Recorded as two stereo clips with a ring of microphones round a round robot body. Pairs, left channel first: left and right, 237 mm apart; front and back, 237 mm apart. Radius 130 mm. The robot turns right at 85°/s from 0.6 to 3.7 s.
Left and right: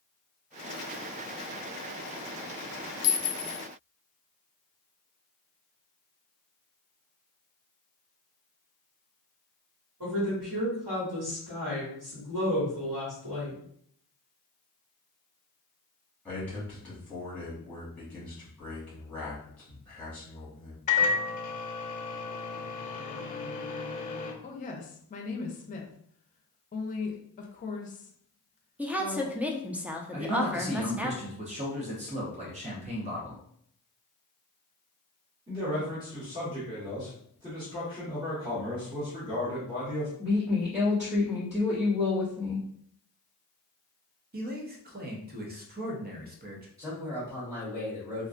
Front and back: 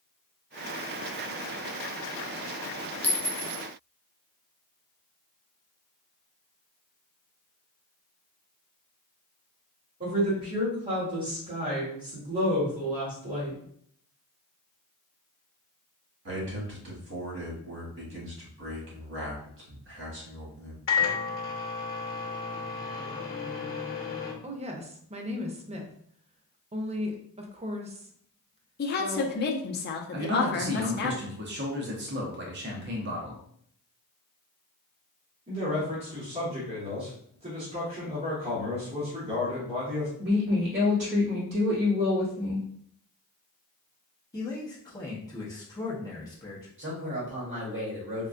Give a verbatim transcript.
Over the pure cloudless sky's glow of the last light. Oh, yes, my name is Smith. Only, of course, He had so well, committed himself that I the do not like to offer see young must now. Christians with shoulders that slope like a champagne bottle. In their efforts to subjugate us, the destruction of our commerce was regarded by the beat me, ill treat me, do what you will with me. He lays claim to extraordinary spiritual. Somewhere upon my way, the road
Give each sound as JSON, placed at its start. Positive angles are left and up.
{"t": 3.0, "sound": "a clink", "azimuth_deg": 80, "distance_m": 0.7}
{"t": 10.0, "sound": "a woman speaking", "azimuth_deg": -120, "distance_m": 1.7}
{"t": 16.2, "sound": "a man speaking", "azimuth_deg": 175, "distance_m": 1.4}
{"t": 20.9, "sound": "a microwave", "azimuth_deg": 30, "distance_m": 0.8}
{"t": 24.4, "sound": "a woman speaking", "azimuth_deg": 130, "distance_m": 0.6}
{"t": 28.8, "sound": "a woman speaking", "azimuth_deg": -10, "distance_m": 0.5}
{"t": 30.1, "sound": "a man speaking", "azimuth_deg": -150, "distance_m": 0.6}
{"t": 35.5, "sound": "a man speaking", "azimuth_deg": -145, "distance_m": 1.1}
{"t": 40.2, "sound": "a woman speaking", "azimuth_deg": -135, "distance_m": 1.8}
{"t": 44.3, "sound": "a man speaking", "azimuth_deg": -70, "distance_m": 0.8}
{"t": 46.8, "sound": "a man speaking", "azimuth_deg": -160, "distance_m": 1.7}